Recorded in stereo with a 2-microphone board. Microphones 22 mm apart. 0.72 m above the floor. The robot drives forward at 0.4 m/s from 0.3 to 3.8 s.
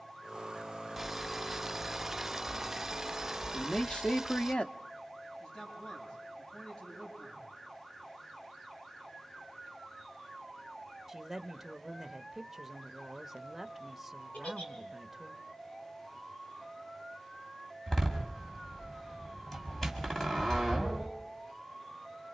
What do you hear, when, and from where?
1.0 s boiling: 15° right (ahead or behind), 0.9 m; by 4.5 s 10° right (ahead or behind), 1.0 m
3.5 s a man speaking: 50° left (ahead or behind), 0.9 m
5.4 s a man speaking: 40° left (ahead or behind), 10 m
11.1 s a woman speaking: 5° right (ahead or behind), 1.0 m
14.3 s a giggle: 70° left (ahead or behind), 3 m
17.9 s a door slam: 20° left (ahead or behind), 3 m